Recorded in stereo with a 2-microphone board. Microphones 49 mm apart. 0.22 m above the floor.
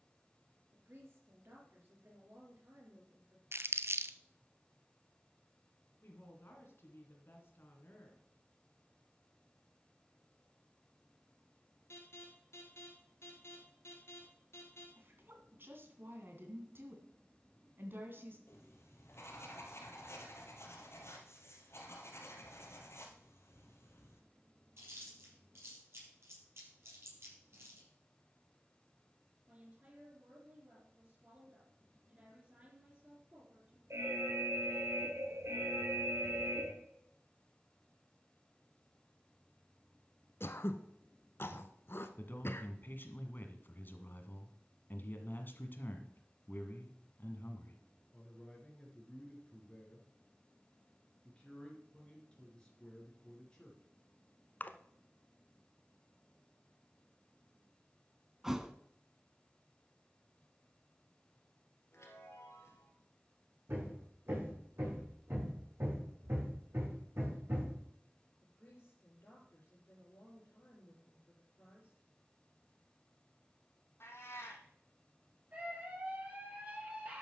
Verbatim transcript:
priests and doctors have been a long time looking for. We hold ours to be the best on earth. I forgot just why I didn't do it. And Darcy's... My entire worldly wealth was swallowed up, and I resigned myself over to... The dog impatiently waited for his arrival, and he at last returned, weary and hungry. On arriving at the Rue de Prouvaire, the curate pointed toward the square before the church. The priests and doctors have been a long time looking for Christ.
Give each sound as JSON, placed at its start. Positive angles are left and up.
{"t": 0.7, "sound": "a woman speaking", "side_deg": -50, "distance_m": 4.0}
{"t": 3.5, "sound": "crumpling", "side_deg": -55, "distance_m": 0.6}
{"t": 6.0, "sound": "a woman speaking", "side_deg": 50, "distance_m": 3.0}
{"t": 11.9, "sound": "an alarm", "side_deg": 65, "distance_m": 3.0}
{"t": 15.0, "sound": "a woman speaking", "side_deg": -50, "distance_m": 2.5}
{"t": 18.5, "sound": "writing", "side_deg": 65, "distance_m": 2.5}
{"t": 24.8, "sound": "chewing", "side_deg": -60, "distance_m": 5.5}
{"t": 29.5, "sound": "a woman speaking", "side_deg": -30, "distance_m": 7.0}
{"t": 33.9, "sound": "an alarm", "side_deg": -75, "distance_m": 2.5}
{"t": 40.4, "sound": "throat clearing", "side_deg": 55, "distance_m": 0.8}
{"t": 42.2, "sound": "a man speaking", "side_deg": 45, "distance_m": 1.7}
{"t": 48.1, "sound": "a man speaking", "side_deg": 20, "distance_m": 4.0}
{"t": 54.6, "sound": "a splash", "side_deg": 35, "distance_m": 0.7}
{"t": 58.4, "sound": "a thud", "side_deg": -10, "distance_m": 0.8}
{"t": 61.9, "sound": "a chime", "side_deg": 65, "distance_m": 3.0}
{"t": 63.7, "sound": "hammering", "side_deg": -55, "distance_m": 5.5}
{"t": 68.4, "sound": "a woman speaking", "side_deg": 50, "distance_m": 4.5}
{"t": 74.0, "sound": "a cat meowing", "side_deg": 55, "distance_m": 2.0}
{"t": 75.5, "sound": "a scream", "side_deg": -35, "distance_m": 4.5}